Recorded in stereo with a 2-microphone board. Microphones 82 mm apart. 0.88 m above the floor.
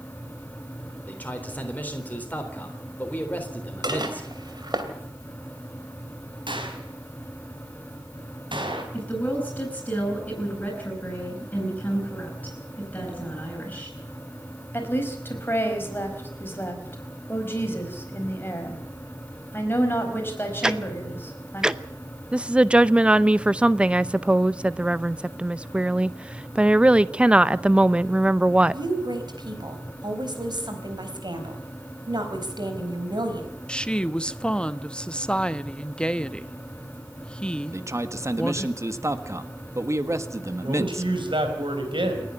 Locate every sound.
1.1 s a man speaking: 20° left (ahead or behind), 4 m
3.8 s dishes clattering: 60° right (ahead or behind), 2.5 m
6.5 s a gunshot: 80° right, 4.5 m
8.9 s a woman speaking: 20° left (ahead or behind), 9.5 m
14.7 s a woman speaking: 25° left (ahead or behind), 5 m
20.6 s ticking: 10° right (ahead or behind), 0.7 m
22.3 s a woman speaking: 15° right (ahead or behind), 0.5 m
28.7 s a woman speaking: 60° right (ahead or behind), 4 m
33.7 s a woman speaking: 10° left (ahead or behind), 0.9 m
37.7 s a man speaking: 35° right (ahead or behind), 1.5 m
40.6 s a woman speaking: 85° right, 5 m